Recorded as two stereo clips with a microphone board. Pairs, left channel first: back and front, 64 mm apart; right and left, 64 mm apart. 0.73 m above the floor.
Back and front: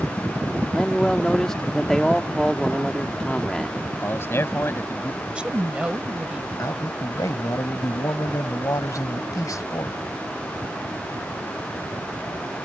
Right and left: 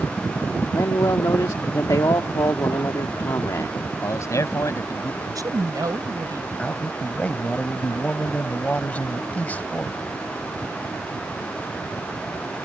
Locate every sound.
0.7 s a man speaking: 100° right
3.9 s a man speaking: 130° right
5.2 s a woman speaking: 70° left
6.6 s a man speaking: 155° right